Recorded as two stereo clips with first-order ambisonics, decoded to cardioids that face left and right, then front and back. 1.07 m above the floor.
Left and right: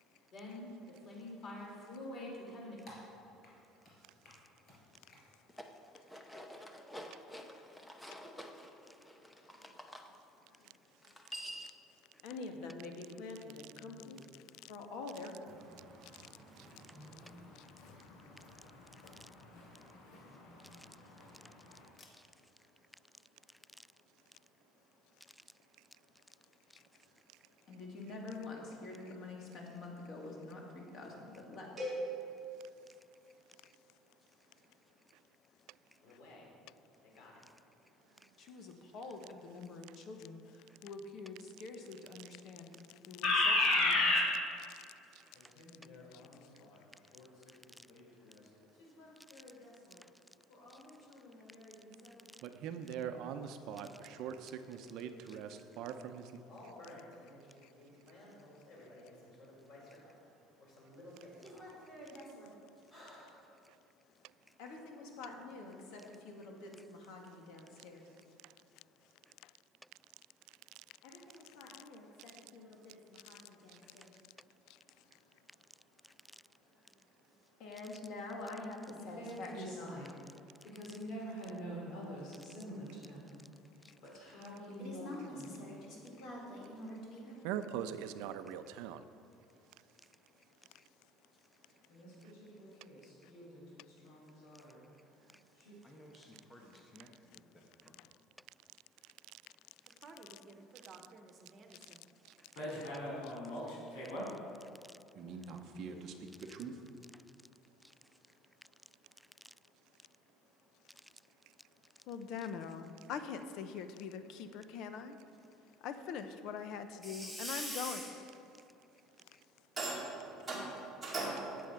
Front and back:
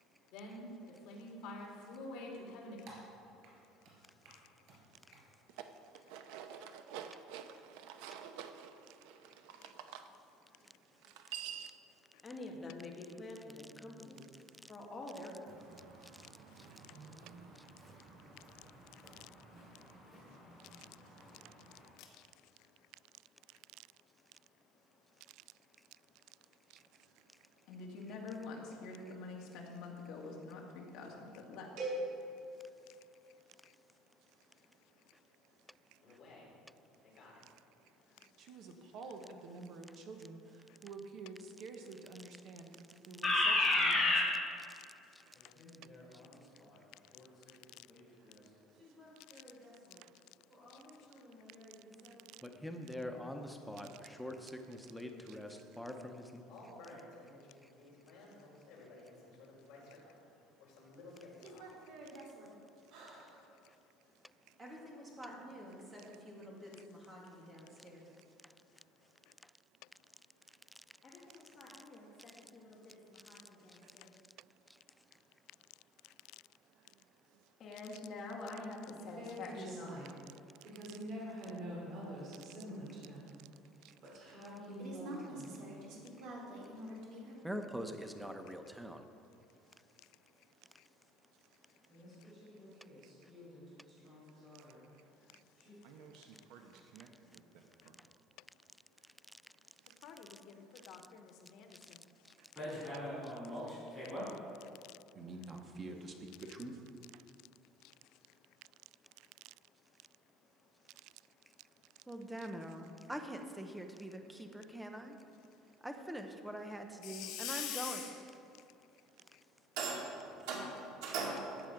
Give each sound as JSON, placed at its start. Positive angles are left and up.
{"t": 0.3, "sound": "a woman speaking", "azimuth_deg": 35, "distance_m": 3.5}
{"t": 2.9, "sound": "typing on a keyboard", "azimuth_deg": 150, "distance_m": 3.0}
{"t": 5.5, "sound": "dishes clattering", "azimuth_deg": 175, "distance_m": 0.7}
{"t": 12.2, "sound": "a woman speaking", "azimuth_deg": 75, "distance_m": 1.6}
{"t": 15.5, "sound": "footsteps", "azimuth_deg": -145, "distance_m": 3.0}
{"t": 22.0, "sound": "a camera shutter", "azimuth_deg": 20, "distance_m": 1.3}
{"t": 27.7, "sound": "a woman speaking", "azimuth_deg": 40, "distance_m": 2.0}
{"t": 31.8, "sound": "a cowbell", "azimuth_deg": 180, "distance_m": 4.0}
{"t": 36.0, "sound": "a man speaking", "azimuth_deg": 65, "distance_m": 3.5}
{"t": 38.4, "sound": "a woman speaking", "azimuth_deg": 140, "distance_m": 1.2}
{"t": 43.2, "sound": "a fire alarm", "azimuth_deg": 80, "distance_m": 2.0}
{"t": 45.3, "sound": "a man speaking", "azimuth_deg": 75, "distance_m": 4.0}
{"t": 48.7, "sound": "a woman speaking", "azimuth_deg": 105, "distance_m": 4.5}
{"t": 52.4, "sound": "a man speaking", "azimuth_deg": -90, "distance_m": 0.8}
{"t": 56.5, "sound": "a man speaking", "azimuth_deg": 45, "distance_m": 4.5}
{"t": 61.4, "sound": "a woman speaking", "azimuth_deg": 175, "distance_m": 3.0}
{"t": 62.9, "sound": "breathing", "azimuth_deg": 165, "distance_m": 3.0}
{"t": 64.6, "sound": "a woman speaking", "azimuth_deg": 105, "distance_m": 2.0}
{"t": 71.0, "sound": "a woman speaking", "azimuth_deg": 70, "distance_m": 1.4}
{"t": 77.6, "sound": "a woman speaking", "azimuth_deg": 55, "distance_m": 1.8}
{"t": 79.0, "sound": "a woman speaking", "azimuth_deg": 130, "distance_m": 3.5}
{"t": 84.8, "sound": "a woman speaking", "azimuth_deg": 145, "distance_m": 2.5}
{"t": 87.4, "sound": "a man speaking", "azimuth_deg": -95, "distance_m": 0.6}
{"t": 91.9, "sound": "a woman speaking", "azimuth_deg": 105, "distance_m": 4.5}
{"t": 95.8, "sound": "a man speaking", "azimuth_deg": 170, "distance_m": 1.0}
{"t": 99.9, "sound": "a woman speaking", "azimuth_deg": -30, "distance_m": 1.0}
{"t": 102.6, "sound": "hammering", "azimuth_deg": 105, "distance_m": 5.0}
{"t": 105.2, "sound": "a man speaking", "azimuth_deg": -125, "distance_m": 1.0}
{"t": 112.1, "sound": "a woman speaking", "azimuth_deg": 95, "distance_m": 0.6}
{"t": 117.0, "sound": "a hiss", "azimuth_deg": 0, "distance_m": 2.0}
{"t": 119.8, "sound": "a rattle", "azimuth_deg": -170, "distance_m": 2.5}